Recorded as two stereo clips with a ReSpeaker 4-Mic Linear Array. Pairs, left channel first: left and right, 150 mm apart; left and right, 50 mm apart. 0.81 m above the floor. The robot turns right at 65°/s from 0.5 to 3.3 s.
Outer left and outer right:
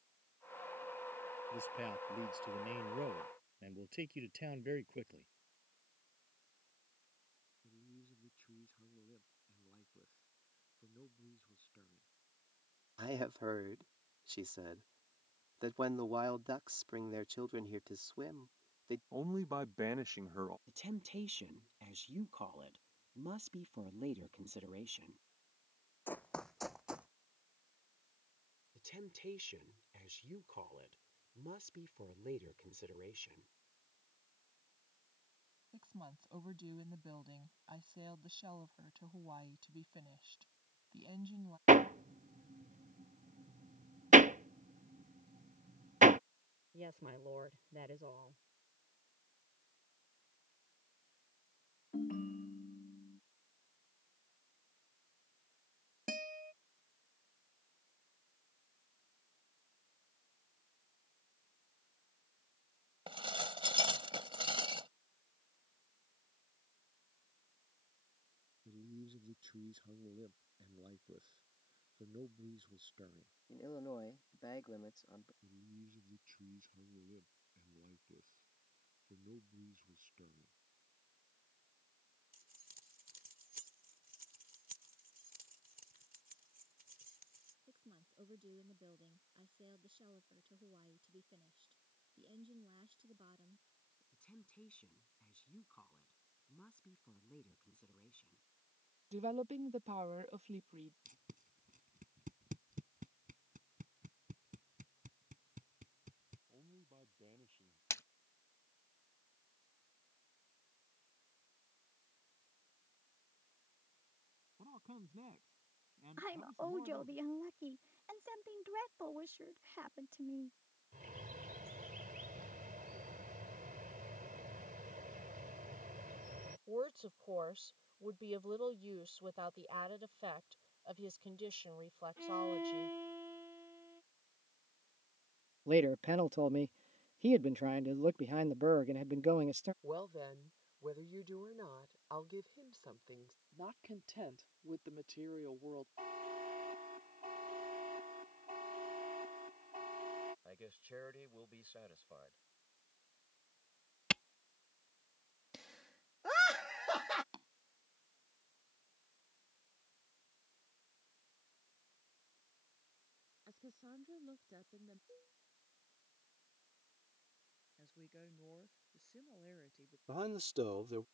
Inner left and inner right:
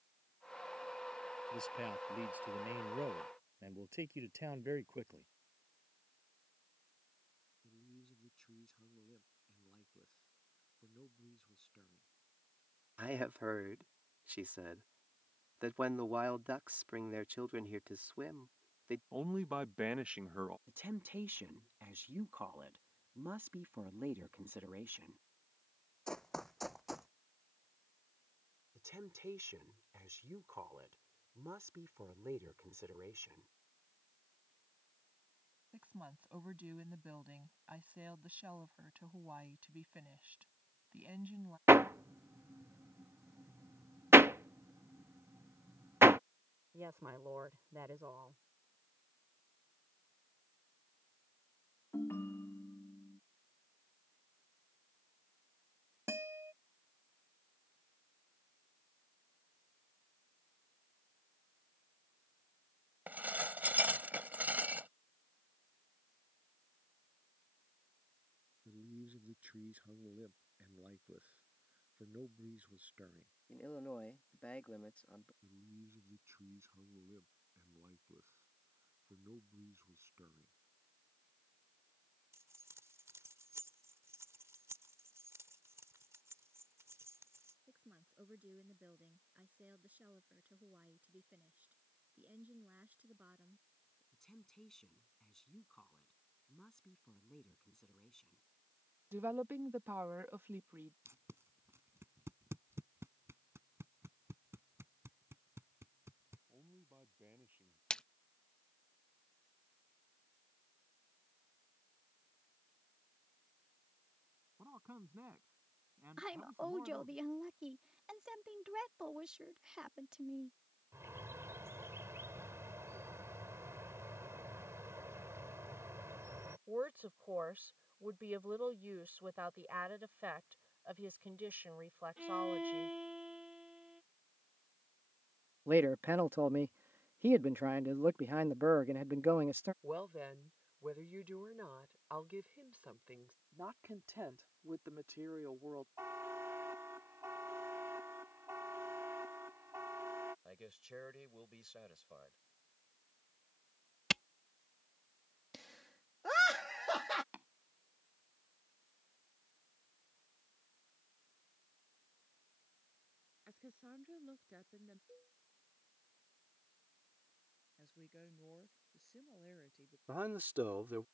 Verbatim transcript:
This path leads to the main road and will take you to town very quickly. The leaves of the trees hung limp and lifeless, for no breeze was stirring. "I have heard," she said, "that when the wild ducks bring their children here to swim, they..." "Only by banishing her." "The temptation, as you call it, must be for a later consideration." "The temptation, as you call it, must be for a later consideration." Six months overdue in the building, I sailed the shell of her to Hawaii to be finished. The engine la- "Yes, my lord, that is all." The leaves of the trees hung limp and lifeless, for no breeze was stirring. In Illinois, the bag limits on... The leaves of the trees hung limp and lifeless, for no breeze was stirring. Six months overdue in the building, I sailed the shell of her to Hawaii to be finished. The engine lashed to the bottom. The temptation, as you call it, must be for a later consideration. Developing the power of lip read. Only by banishing. What all comes next? And I'm Ojo the Unlucky, and something dreadful was sure to happen to me. Words, of course, would be of little use without the added effect of his condition reflexology. Later, Pennell told me he had been trying to look behind the berg and had been going astern. Well then, whether you do or not, I'll give him something. Not content with the material world. I guess Charity will be satisfied. As Cassandra looked up in the... As we go north, the similarity... Behind the stove, there...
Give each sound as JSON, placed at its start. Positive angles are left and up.
{"t": 1.5, "sound": "a man speaking", "azimuth_deg": 160}
{"t": 7.6, "sound": "a man speaking", "side_deg": 10}
{"t": 13.0, "sound": "a man speaking", "side_deg": -35}
{"t": 19.1, "sound": "a man speaking", "side_deg": -25}
{"t": 20.7, "sound": "a woman speaking", "side_deg": -45}
{"t": 26.1, "sound": "running footsteps", "side_deg": 15}
{"t": 28.8, "sound": "a woman speaking", "side_deg": -80}
{"t": 35.7, "sound": "a woman speaking", "side_deg": -35}
{"t": 41.7, "sound": "hammering", "side_deg": -60}
{"t": 46.7, "sound": "a woman speaking", "side_deg": -75}
{"t": 51.9, "sound": "a ringtone", "side_deg": 70}
{"t": 56.1, "sound": "a guitar", "side_deg": -75}
{"t": 63.1, "sound": "dishes clattering", "side_deg": -35}
{"t": 68.7, "sound": "a man speaking", "side_deg": -35}
{"t": 73.5, "sound": "a man speaking", "side_deg": 25}
{"t": 75.4, "sound": "a man speaking", "side_deg": -70}
{"t": 82.3, "sound": "keys jangling", "side_deg": -80}
{"t": 87.7, "sound": "a woman speaking", "side_deg": -35}
{"t": 94.1, "sound": "a woman speaking", "side_deg": 10}
{"t": 99.1, "sound": "a woman speaking", "side_deg": -50}
{"t": 101.0, "sound": "tape being pulled", "side_deg": -65}
{"t": 106.5, "sound": "a man speaking", "side_deg": -40}
{"t": 107.9, "sound": "a splash", "side_deg": 20}
{"t": 114.6, "sound": "a man speaking", "side_deg": -50}
{"t": 116.2, "sound": "a woman speaking", "side_deg": -15}
{"t": 120.9, "sound": "a bird", "side_deg": -75}
{"t": 126.7, "sound": "a woman speaking", "side_deg": -40}
{"t": 132.2, "sound": "a violin", "side_deg": -20}
{"t": 135.7, "sound": "a man speaking", "side_deg": -50}
{"t": 139.8, "sound": "a woman speaking", "side_deg": -30}
{"t": 143.5, "sound": "a woman speaking", "side_deg": -60}
{"t": 146.0, "sound": "a buzzer", "side_deg": -65}
{"t": 150.4, "sound": "a man speaking", "side_deg": -10}
{"t": 154.1, "sound": "a camera shutter", "side_deg": 5}
{"t": 155.5, "sound": "laughter", "side_deg": 0}
{"t": 157.3, "sound": "tapping", "side_deg": -35}
{"t": 163.5, "sound": "a woman speaking", "side_deg": -30}
{"t": 165.1, "sound": "a cowbell", "side_deg": -25}
{"t": 167.8, "sound": "a woman speaking", "side_deg": 0}
{"t": 170.1, "sound": "a man speaking", "side_deg": -45}